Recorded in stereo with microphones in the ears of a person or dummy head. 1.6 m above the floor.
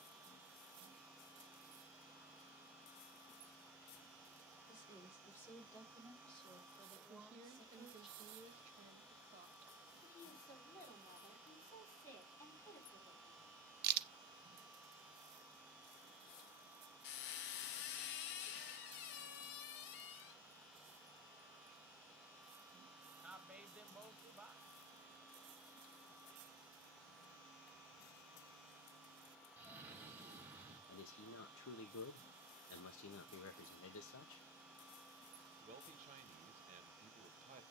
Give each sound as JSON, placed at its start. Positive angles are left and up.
{"t": 4.7, "sound": "a woman speaking", "side_deg": 25, "distance_m": 3.5}
{"t": 7.1, "sound": "a woman speaking", "side_deg": -30, "distance_m": 2.0}
{"t": 10.0, "sound": "a woman speaking", "side_deg": 25, "distance_m": 4.5}
{"t": 13.8, "sound": "a crack", "side_deg": -45, "distance_m": 1.3}
{"t": 17.0, "sound": "a squeak", "side_deg": 55, "distance_m": 0.9}
{"t": 23.2, "sound": "a woman speaking", "side_deg": -15, "distance_m": 1.4}
{"t": 29.6, "sound": "a cough", "side_deg": -5, "distance_m": 2.5}
{"t": 30.9, "sound": "a man speaking", "side_deg": 60, "distance_m": 0.9}
{"t": 35.6, "sound": "a man speaking", "side_deg": -35, "distance_m": 2.0}